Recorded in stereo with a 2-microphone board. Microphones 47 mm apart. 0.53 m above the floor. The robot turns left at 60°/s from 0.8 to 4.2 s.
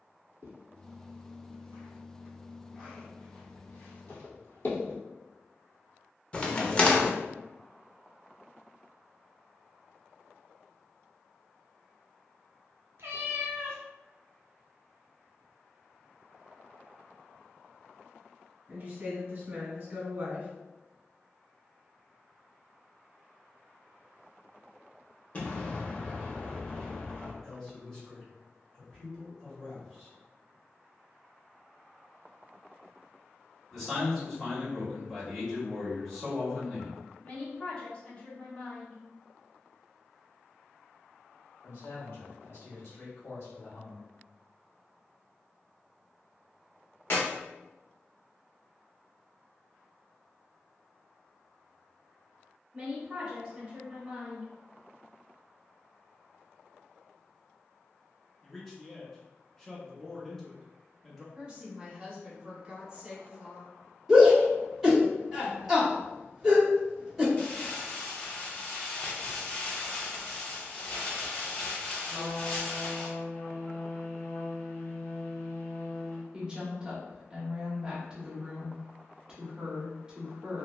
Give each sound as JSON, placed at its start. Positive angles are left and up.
{"t": 0.4, "sound": "a zipper", "side_deg": -65, "distance_m": 1.6}
{"t": 6.3, "sound": "a crack", "side_deg": 25, "distance_m": 0.5}
{"t": 13.0, "sound": "a cat meowing", "side_deg": -75, "distance_m": 0.9}
{"t": 18.7, "sound": "a woman speaking", "side_deg": -45, "distance_m": 1.1}
{"t": 25.3, "sound": "an explosion", "side_deg": 35, "distance_m": 1.0}
{"t": 27.4, "sound": "a man speaking", "side_deg": 10, "distance_m": 1.3}
{"t": 33.7, "sound": "a man speaking", "side_deg": 10, "distance_m": 1.6}
{"t": 37.2, "sound": "a woman speaking", "side_deg": 25, "distance_m": 0.9}
{"t": 41.6, "sound": "a man speaking", "side_deg": 65, "distance_m": 1.5}
{"t": 47.1, "sound": "a clap", "side_deg": 55, "distance_m": 1.3}
{"t": 52.7, "sound": "a woman speaking", "side_deg": -20, "distance_m": 1.1}
{"t": 58.4, "sound": "a man speaking", "side_deg": 5, "distance_m": 0.8}
{"t": 61.4, "sound": "a woman speaking", "side_deg": -15, "distance_m": 1.1}
{"t": 64.1, "sound": "a shout", "side_deg": 0, "distance_m": 1.0}
{"t": 67.4, "sound": "crumpling", "side_deg": 15, "distance_m": 1.5}
{"t": 72.1, "sound": "a trumpet", "side_deg": 75, "distance_m": 1.6}
{"t": 76.3, "sound": "a woman speaking", "side_deg": -20, "distance_m": 1.0}